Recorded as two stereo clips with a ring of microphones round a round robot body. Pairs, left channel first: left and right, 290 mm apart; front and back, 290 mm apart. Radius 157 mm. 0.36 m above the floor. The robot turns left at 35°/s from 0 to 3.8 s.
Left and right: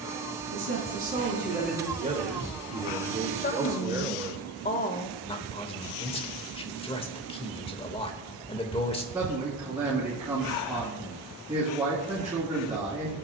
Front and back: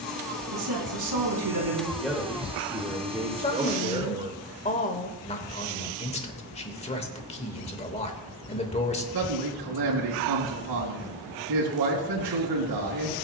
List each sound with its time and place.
0.5 s a woman speaking: 140° right, 3 m; by 1.9 s 175° left, 3 m
2.0 s a man speaking: 85° right, 1.2 m; by 4.3 s 150° right, 1.2 m
3.3 s a woman speaking: 65° left, 1.2 m; by 5.2 s 45° left, 1.2 m
5.2 s a man speaking: 40° left, 1.2 m
9.1 s a man speaking: 175° right, 2.5 m